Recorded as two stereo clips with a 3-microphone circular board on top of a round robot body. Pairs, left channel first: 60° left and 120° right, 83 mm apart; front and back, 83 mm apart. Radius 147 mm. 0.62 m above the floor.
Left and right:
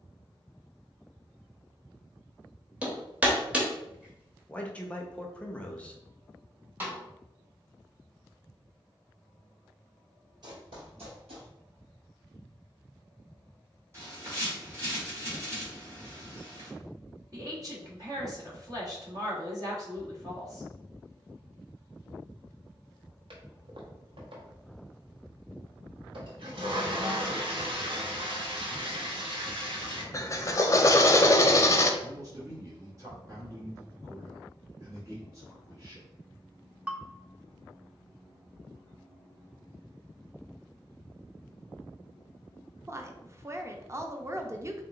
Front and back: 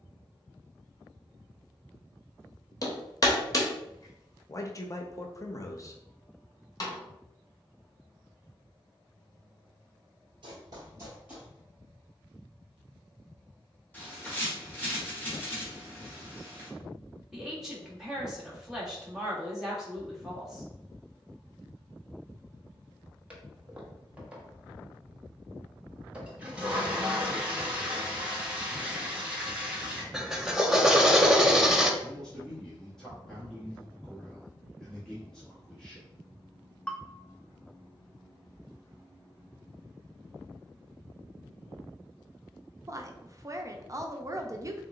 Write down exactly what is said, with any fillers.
Why did you bite poor Primrose? The ancient comparison of flesh to marble is absolutely false. Almost immediately, Tuck bounded into the courtyard, and the gate was quickly shut. Why, where in all the world did you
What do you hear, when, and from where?
2.8 s hammering: 45° right, 1.1 m
4.5 s a man speaking: 5° right, 0.8 m
6.8 s a snare drum: 50° right, 0.9 m
10.4 s running footsteps: 155° right, 1.0 m; by 11.5 s 100° right, 1.3 m
13.9 s a bird: 65° right, 2 m
17.3 s a woman speaking: 95° right, 1.7 m
23.3 s a toilet flushing: 105° right, 1.0 m
30.1 s a drill: 95° left, 0.7 m
32.0 s a man speaking: 80° right, 1.6 m
36.9 s a bell: 65° right, 0.6 m
42.9 s a woman speaking: 155° right, 0.7 m